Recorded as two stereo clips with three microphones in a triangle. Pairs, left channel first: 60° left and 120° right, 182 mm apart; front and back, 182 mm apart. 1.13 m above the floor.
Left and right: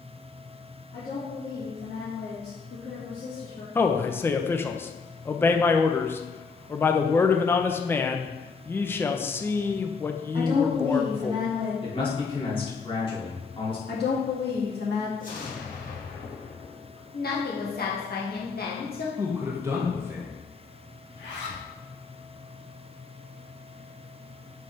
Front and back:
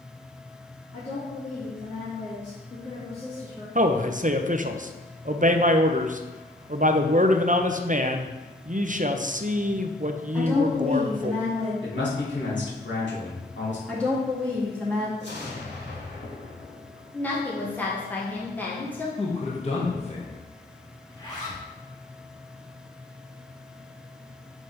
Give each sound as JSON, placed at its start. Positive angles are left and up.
{"t": 0.9, "sound": "a woman speaking", "azimuth_deg": 15, "distance_m": 1.8}
{"t": 3.8, "sound": "a man speaking", "azimuth_deg": 135, "distance_m": 0.6}
{"t": 10.3, "sound": "a woman speaking", "azimuth_deg": -55, "distance_m": 2.5}
{"t": 11.8, "sound": "a man speaking", "azimuth_deg": 0, "distance_m": 2.5}
{"t": 13.9, "sound": "a woman speaking", "azimuth_deg": 85, "distance_m": 1.9}
{"t": 15.2, "sound": "an explosion", "azimuth_deg": 15, "distance_m": 1.7}
{"t": 17.1, "sound": "a woman speaking", "azimuth_deg": 80, "distance_m": 1.3}
{"t": 19.2, "sound": "a man speaking", "azimuth_deg": -45, "distance_m": 1.2}
{"t": 21.1, "sound": "a zipper", "azimuth_deg": 70, "distance_m": 2.0}